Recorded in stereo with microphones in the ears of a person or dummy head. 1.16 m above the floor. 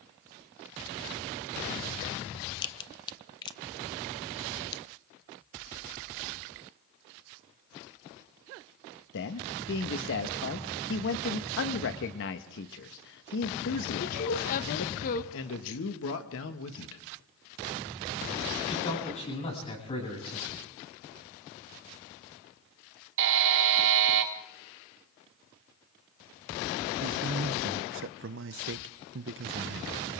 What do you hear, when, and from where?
2.6 s a crack: 25° left (ahead or behind), 1.1 m
9.1 s a man speaking: 60° left (ahead or behind), 1.6 m
14.0 s a woman speaking: 45° left (ahead or behind), 1.1 m
15.3 s a man speaking: 70° left (ahead or behind), 1.9 m
18.7 s a man speaking: 35° left (ahead or behind), 8.5 m
23.2 s a buzzer: 70° right (ahead or behind), 3 m
27.0 s a man speaking: 55° right (ahead or behind), 0.7 m